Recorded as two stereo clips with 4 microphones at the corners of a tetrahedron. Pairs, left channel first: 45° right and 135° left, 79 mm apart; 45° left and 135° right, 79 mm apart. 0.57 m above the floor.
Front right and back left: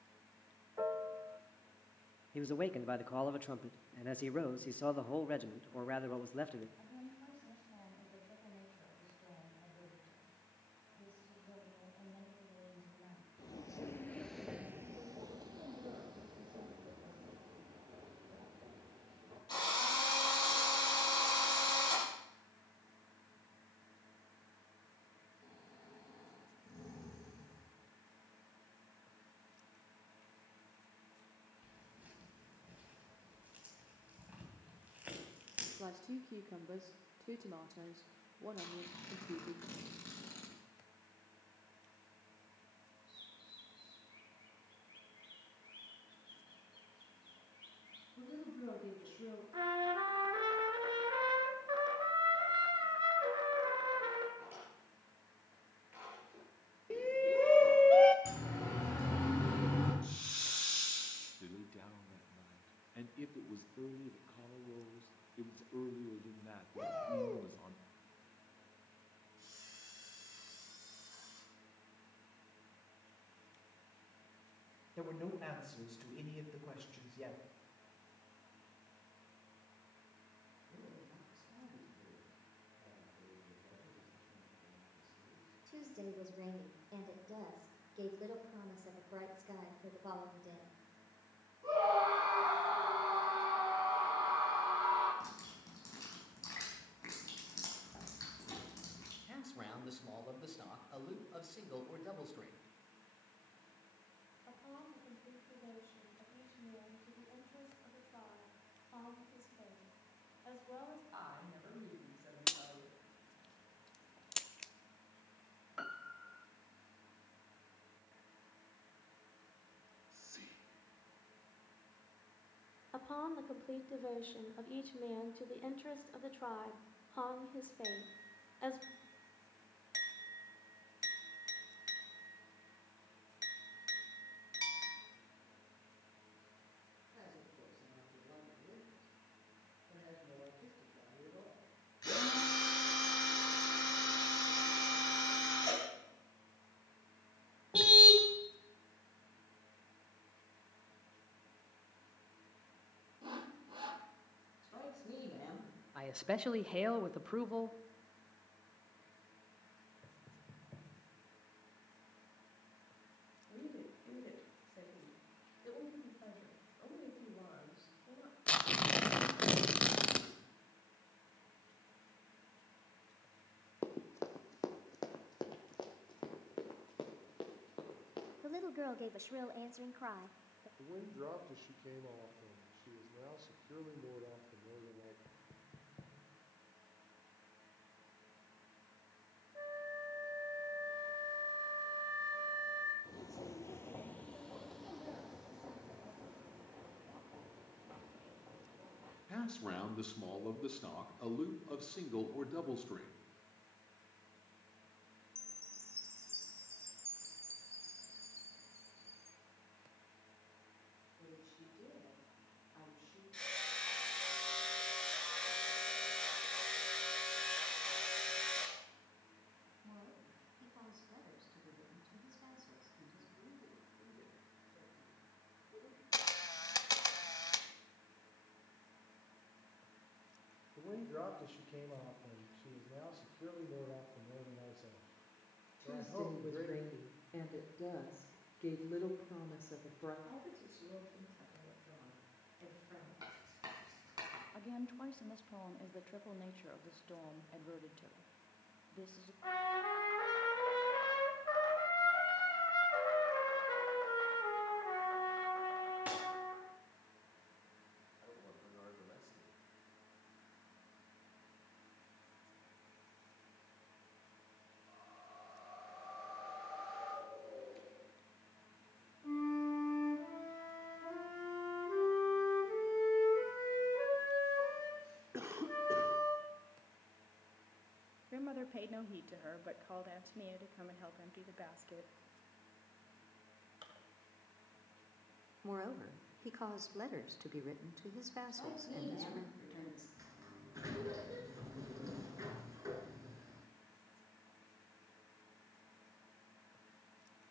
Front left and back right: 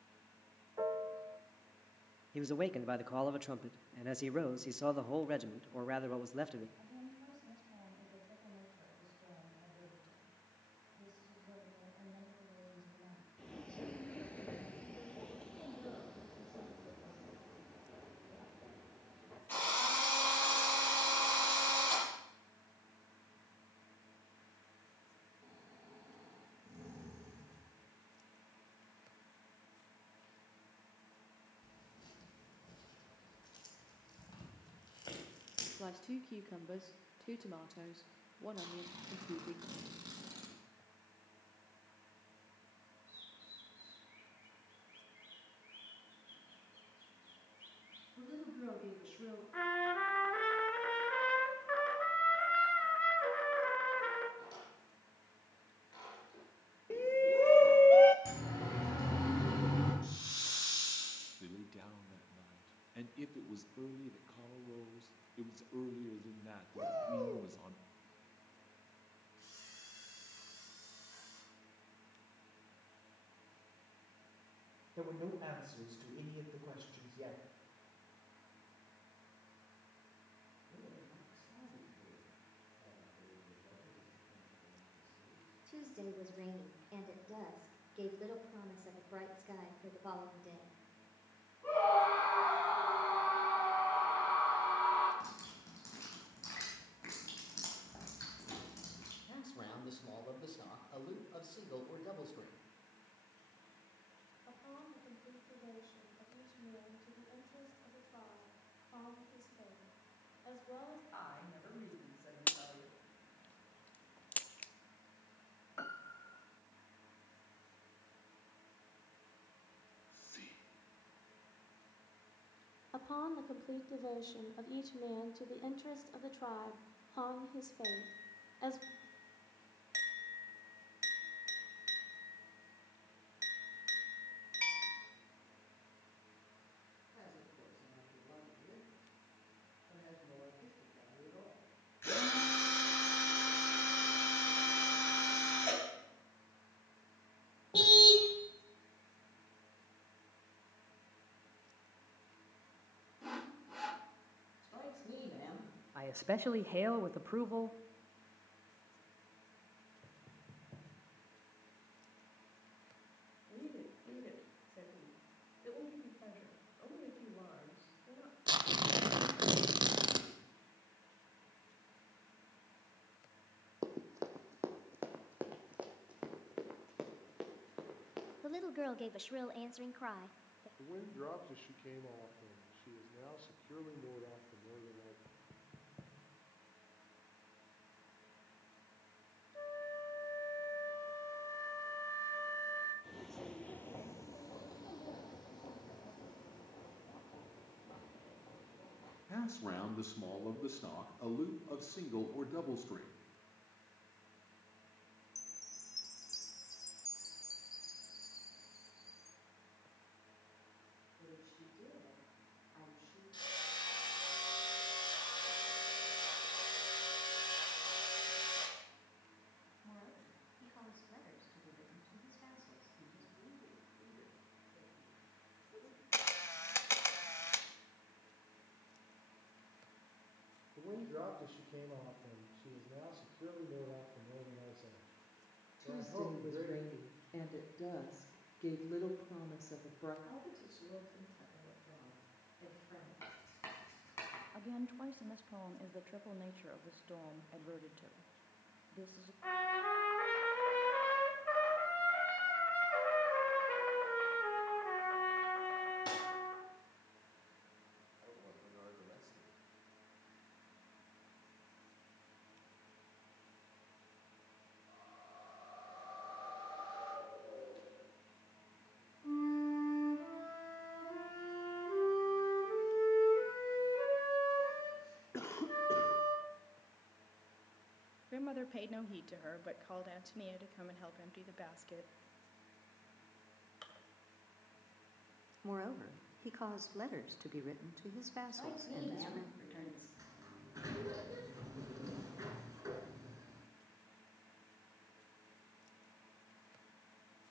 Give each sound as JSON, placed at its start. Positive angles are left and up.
{"t": 0.8, "sound": "a piano", "azimuth_deg": -175, "distance_m": 0.7}
{"t": 2.3, "sound": "a man speaking", "azimuth_deg": -65, "distance_m": 0.6}
{"t": 6.8, "sound": "a woman speaking", "azimuth_deg": -110, "distance_m": 4.0}
{"t": 13.4, "sound": "footsteps", "azimuth_deg": -30, "distance_m": 0.8}
{"t": 19.5, "sound": "a drill", "azimuth_deg": -15, "distance_m": 7.0}
{"t": 25.4, "sound": "snoring", "azimuth_deg": -80, "distance_m": 5.0}
{"t": 31.6, "sound": "tearing paper", "azimuth_deg": 65, "distance_m": 3.0}
{"t": 35.8, "sound": "a woman speaking", "azimuth_deg": 145, "distance_m": 0.8}
{"t": 38.5, "sound": "tearing paper", "azimuth_deg": -100, "distance_m": 3.0}
{"t": 43.1, "sound": "a bird", "azimuth_deg": -70, "distance_m": 4.5}
{"t": 48.2, "sound": "a woman speaking", "azimuth_deg": -55, "distance_m": 5.5}
{"t": 49.5, "sound": "a trumpet", "azimuth_deg": 120, "distance_m": 1.4}
{"t": 54.4, "sound": "a drawer", "azimuth_deg": 70, "distance_m": 6.0}
{"t": 56.9, "sound": "a shout", "azimuth_deg": 15, "distance_m": 0.7}
{"t": 58.2, "sound": "a siren", "azimuth_deg": 5, "distance_m": 5.5}
{"t": 60.0, "sound": "a hiss", "azimuth_deg": 30, "distance_m": 10.0}
{"t": 61.4, "sound": "a man speaking", "azimuth_deg": -45, "distance_m": 0.9}
{"t": 66.8, "sound": "a shout", "azimuth_deg": -135, "distance_m": 1.8}
{"t": 69.4, "sound": "a camera shutter", "azimuth_deg": 90, "distance_m": 7.5}
{"t": 75.0, "sound": "a man speaking", "azimuth_deg": -120, "distance_m": 2.5}
{"t": 80.7, "sound": "a man speaking", "azimuth_deg": 120, "distance_m": 6.0}
{"t": 85.7, "sound": "a woman speaking", "azimuth_deg": 155, "distance_m": 2.0}
{"t": 91.6, "sound": "a scream", "azimuth_deg": 110, "distance_m": 6.5}
{"t": 95.2, "sound": "dripping", "azimuth_deg": 0, "distance_m": 5.0}
{"t": 99.3, "sound": "a man speaking", "azimuth_deg": 50, "distance_m": 2.5}
{"t": 104.5, "sound": "a woman speaking", "azimuth_deg": 10, "distance_m": 3.0}
{"t": 111.1, "sound": "a woman speaking", "azimuth_deg": 100, "distance_m": 4.5}
{"t": 112.5, "sound": "a crack", "azimuth_deg": 20, "distance_m": 0.6}
{"t": 115.8, "sound": "a piano", "azimuth_deg": 55, "distance_m": 0.6}
{"t": 119.7, "sound": "whispering", "azimuth_deg": 100, "distance_m": 1.7}
{"t": 122.9, "sound": "a woman speaking", "azimuth_deg": 25, "distance_m": 1.3}
{"t": 127.8, "sound": "a clink", "azimuth_deg": 180, "distance_m": 1.7}
{"t": 134.6, "sound": "a bell", "azimuth_deg": -25, "distance_m": 1.4}
{"t": 137.1, "sound": "a man speaking", "azimuth_deg": 95, "distance_m": 6.0}
{"t": 142.0, "sound": "a drill", "azimuth_deg": -10, "distance_m": 4.0}
{"t": 147.7, "sound": "a car horn", "azimuth_deg": 60, "distance_m": 2.0}
{"t": 153.2, "sound": "sawing", "azimuth_deg": 140, "distance_m": 0.9}
{"t": 154.6, "sound": "a woman speaking", "azimuth_deg": 0, "distance_m": 6.0}
{"t": 155.9, "sound": "a man speaking", "azimuth_deg": -155, "distance_m": 0.6}
{"t": 160.0, "sound": "knocking", "azimuth_deg": -120, "distance_m": 1.9}
{"t": 163.5, "sound": "a woman speaking", "azimuth_deg": -15, "distance_m": 3.5}
{"t": 168.5, "sound": "tearing paper", "azimuth_deg": -120, "distance_m": 0.7}
{"t": 173.8, "sound": "running footsteps", "azimuth_deg": -105, "distance_m": 1.0}
{"t": 178.4, "sound": "a woman speaking", "azimuth_deg": 145, "distance_m": 0.7}
{"t": 180.8, "sound": "a man speaking", "azimuth_deg": 115, "distance_m": 1.4}
{"t": 185.2, "sound": "knocking", "azimuth_deg": -60, "distance_m": 1.0}
{"t": 189.6, "sound": "a flute", "azimuth_deg": 95, "distance_m": 1.4}
{"t": 193.0, "sound": "footsteps", "azimuth_deg": -50, "distance_m": 0.8}
{"t": 199.3, "sound": "a man speaking", "azimuth_deg": 25, "distance_m": 1.2}
{"t": 205.3, "sound": "a chime", "azimuth_deg": 80, "distance_m": 0.7}
{"t": 211.2, "sound": "a woman speaking", "azimuth_deg": 0, "distance_m": 7.0}
{"t": 213.3, "sound": "hammering", "azimuth_deg": 35, "distance_m": 1.9}
{"t": 219.8, "sound": "a woman speaking", "azimuth_deg": 115, "distance_m": 4.0}
{"t": 223.3, "sound": "a woman speaking", "azimuth_deg": -5, "distance_m": 8.5}
{"t": 226.1, "sound": "a camera shutter", "azimuth_deg": -5, "distance_m": 0.8}
{"t": 230.8, "sound": "a man speaking", "azimuth_deg": -125, "distance_m": 1.7}
{"t": 235.8, "sound": "a woman speaking", "azimuth_deg": 10, "distance_m": 1.4}
{"t": 240.2, "sound": "a woman speaking", "azimuth_deg": 75, "distance_m": 7.5}
{"t": 243.2, "sound": "writing", "azimuth_deg": 100, "distance_m": 4.5}
{"t": 244.5, "sound": "a woman speaking", "azimuth_deg": -100, "distance_m": 0.9}
{"t": 249.4, "sound": "a trumpet", "azimuth_deg": -20, "distance_m": 3.0}
{"t": 256.1, "sound": "a dropped coin", "azimuth_deg": 65, "distance_m": 4.5}
{"t": 258.2, "sound": "a man speaking", "azimuth_deg": -95, "distance_m": 3.5}
{"t": 264.9, "sound": "a whoosh", "azimuth_deg": 40, "distance_m": 5.0}
{"t": 269.2, "sound": "a flute", "azimuth_deg": 20, "distance_m": 10.0}
{"t": 275.3, "sound": "a cough", "azimuth_deg": 90, "distance_m": 1.0}
{"t": 278.3, "sound": "a woman speaking", "azimuth_deg": 135, "distance_m": 0.7}
{"t": 283.8, "sound": "dishes clattering", "azimuth_deg": 130, "distance_m": 1.8}
{"t": 285.6, "sound": "a woman speaking", "azimuth_deg": 180, "distance_m": 1.1}
{"t": 288.5, "sound": "a woman speaking", "azimuth_deg": -25, "distance_m": 4.0}
{"t": 290.2, "sound": "a sliding door", "azimuth_deg": 180, "distance_m": 2.0}